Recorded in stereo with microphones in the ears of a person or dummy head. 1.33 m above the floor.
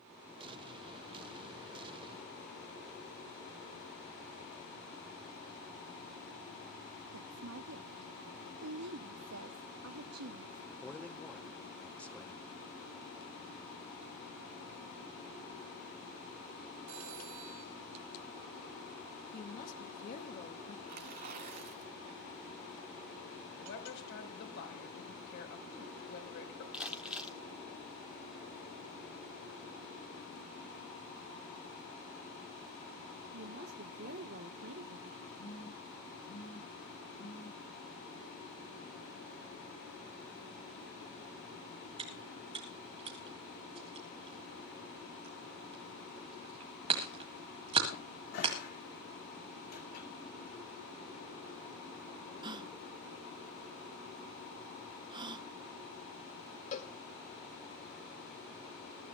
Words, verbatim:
my gift. The label says I have genius. Boiling water, exclaimed. You must be very well equipped. Whoever started the fire didn't care a hoot whether it hurt. You must be very well acquainted. Mm. Mm. Mm.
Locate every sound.
0.4 s an explosion: 30° right (ahead or behind), 1.0 m
7.1 s a woman speaking: 75° right (ahead or behind), 0.7 m
10.8 s a man speaking: 5° left (ahead or behind), 1.3 m
16.9 s a phone ringing: 85° right, 4.5 m
19.3 s a woman speaking: 40° left (ahead or behind), 2 m
20.9 s tearing paper: 45° right (ahead or behind), 1.6 m
23.6 s a woman speaking: 65° left (ahead or behind), 4.5 m
26.7 s crumpling: 5° right (ahead or behind), 1.2 m
33.3 s a woman speaking: 50° right (ahead or behind), 1.5 m
35.4 s a phone buzzing: 80° left, 8 m
42.0 s chewing: 25° right (ahead or behind), 1.9 m
47.9 s a cupboard door: 60° left (ahead or behind), 2.0 m
52.4 s a gasp: 30° right (ahead or behind), 1.1 m
56.7 s a cowbell: 40° left (ahead or behind), 1.8 m